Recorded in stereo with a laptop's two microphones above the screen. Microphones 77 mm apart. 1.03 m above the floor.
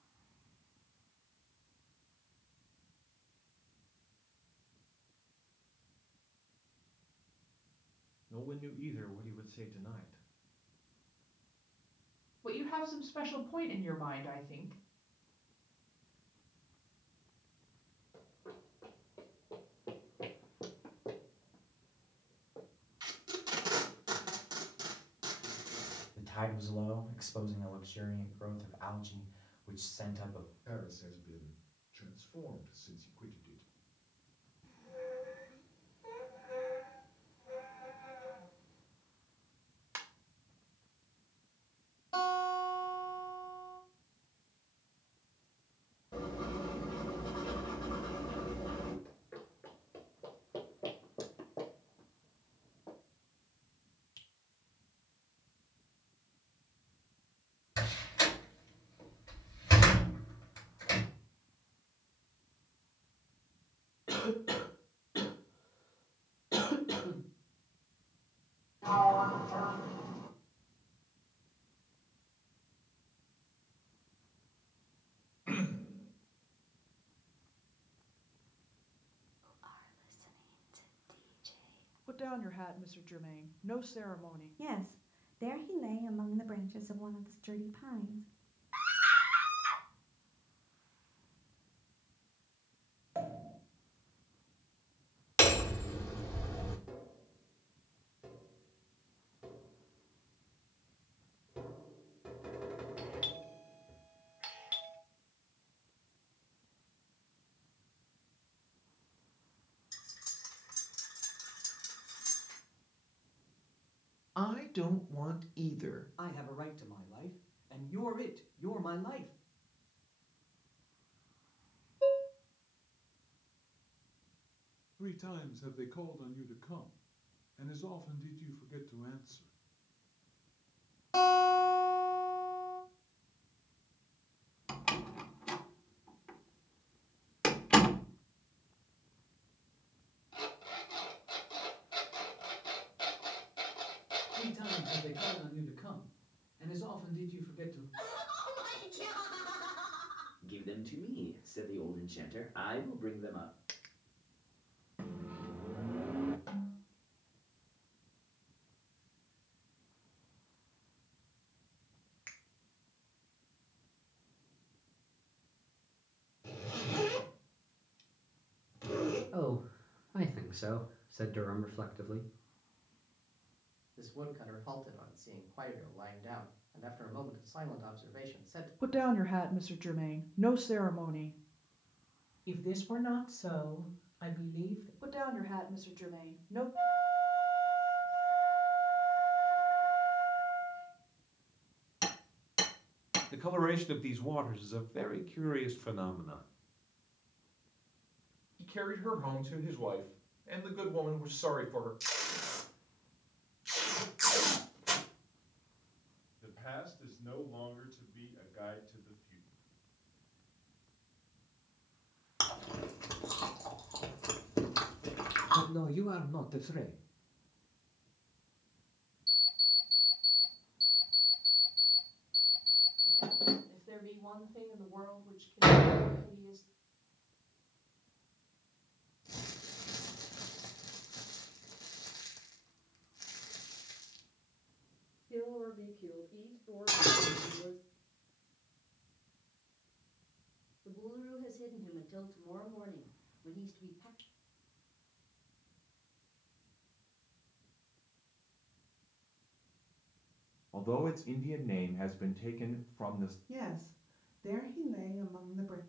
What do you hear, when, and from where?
8.3 s a man speaking: 20° left (ahead or behind), 0.5 m
12.4 s a woman speaking: 75° left (ahead or behind), 1.9 m
18.1 s running footsteps: 35° left (ahead or behind), 1.3 m; by 22.7 s 55° left (ahead or behind), 3 m
23.0 s tape being pulled: 65° right (ahead or behind), 0.9 m
26.2 s a man speaking: 55° left (ahead or behind), 2.5 m
30.6 s a man speaking: 55° left (ahead or behind), 2.5 m
34.6 s a squeak: 60° left (ahead or behind), 2.5 m
40.0 s a ringtone: 30° right (ahead or behind), 0.7 m
42.1 s a guitar: 80° left, 2 m
46.1 s writing: 75° left (ahead or behind), 2 m
49.0 s running footsteps: 10° left (ahead or behind), 1.1 m; by 53.0 s 70° left (ahead or behind), 2.5 m
54.2 s a finger snap: 50° left (ahead or behind), 1.3 m
57.8 s a door slam: 55° left (ahead or behind), 2.5 m
64.1 s a cough: 50° left (ahead or behind), 2 m
68.8 s a sliding door: 50° left (ahead or behind), 1.7 m
75.5 s throat clearing: 20° left (ahead or behind), 0.5 m
79.4 s whispering: 65° right (ahead or behind), 0.5 m
82.1 s a woman speaking: 10° left (ahead or behind), 0.6 m
84.6 s a woman speaking: 30° right (ahead or behind), 0.6 m
88.7 s a scream: 25° right (ahead or behind), 0.6 m
93.2 s a pop: 35° right (ahead or behind), 0.7 m
95.4 s hammering: 30° left (ahead or behind), 1.2 m
96.9 s tapping: 10° right (ahead or behind), 0.9 m
103.0 s a doorbell: 15° right (ahead or behind), 1.0 m
109.9 s cutlery clinking: 55° left (ahead or behind), 2 m
114.3 s a woman speaking: 5° left (ahead or behind), 0.6 m
116.2 s a man speaking: 75° left (ahead or behind), 1.3 m
122.0 s dishes clattering: 20° left (ahead or behind), 0.8 m
125.0 s a man speaking: 45° left (ahead or behind), 0.7 m
131.1 s a guitar: 50° left (ahead or behind), 1.1 m
134.7 s a door slam: 10° left (ahead or behind), 0.9 m
140.3 s an alarm clock: 80° left, 1.1 m
144.4 s a man speaking: 75° left (ahead or behind), 2.0 m
147.9 s laughter: 80° left, 2 m
150.4 s a man speaking: 60° left (ahead or behind), 2.5 m
153.7 s a dropped coin: 20° left (ahead or behind), 0.6 m
155.0 s a microwave: 20° right (ahead or behind), 0.5 m
156.5 s a snare drum: 45° left (ahead or behind), 1.8 m
162.3 s a finger snap: 20° left (ahead or behind), 0.7 m
166.4 s a zipper: 40° left (ahead or behind), 1.5 m
169.3 s a man speaking: 20° right (ahead or behind), 0.6 m
174.0 s a man speaking: 60° right (ahead or behind), 1.3 m
178.8 s a woman speaking: 10° right (ahead or behind), 0.5 m
182.5 s a woman speaking: 45° left (ahead or behind), 1.0 m
185.0 s a woman speaking: 65° right (ahead or behind), 1.3 m
186.8 s a flute: 35° right (ahead or behind), 1.0 m
192.0 s hammering: 60° left (ahead or behind), 1.4 m
193.3 s a man speaking: 10° left (ahead or behind), 0.6 m
198.6 s a man speaking: 25° right (ahead or behind), 1.2 m
202.0 s tape being pulled: centre (ahead or behind), 0.9 m
206.4 s a man speaking: 75° left (ahead or behind), 2.5 m
212.4 s chewing: 50° left (ahead or behind), 0.7 m
215.5 s a man speaking: 60° left (ahead or behind), 0.6 m
219.3 s an alarm clock: 80° right, 0.7 m
223.7 s a woman speaking: 65° right (ahead or behind), 1.4 m
225.6 s a door slam: 80° left, 1.1 m
229.2 s crumpling: 55° left (ahead or behind), 0.5 m
235.3 s a woman speaking: 50° left (ahead or behind), 0.9 m
236.9 s breaking glass: 50° left (ahead or behind), 1.7 m
240.8 s a woman speaking: 50° left (ahead or behind), 1.7 m
244.2 s a finger snap: 55° left (ahead or behind), 1.0 m
250.7 s a man speaking: 40° left (ahead or behind), 0.6 m
253.5 s a woman speaking: 40° right (ahead or behind), 1.1 m